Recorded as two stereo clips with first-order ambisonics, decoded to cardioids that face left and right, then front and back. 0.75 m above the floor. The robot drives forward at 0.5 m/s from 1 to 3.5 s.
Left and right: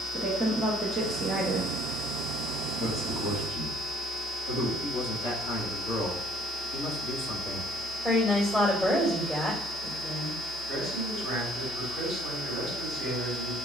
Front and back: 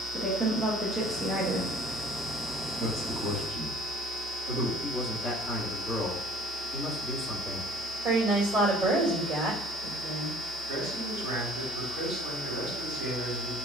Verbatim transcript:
But they couldn't love the gypsy either. What's the question? But he wasn't that kind of a girl. He must do something. Pretty nice lot of burros you got. Dressing was rapid, for Chris, like the rest of the sailors,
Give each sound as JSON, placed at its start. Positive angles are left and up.
{"t": 0.1, "sound": "a woman speaking", "azimuth_deg": 170, "distance_m": 0.7}
{"t": 2.8, "sound": "a man speaking", "azimuth_deg": 135, "distance_m": 1.2}
{"t": 4.8, "sound": "a man speaking", "azimuth_deg": 85, "distance_m": 1.3}
{"t": 8.0, "sound": "a woman speaking", "azimuth_deg": 165, "distance_m": 2.0}
{"t": 10.7, "sound": "a man speaking", "azimuth_deg": -165, "distance_m": 1.9}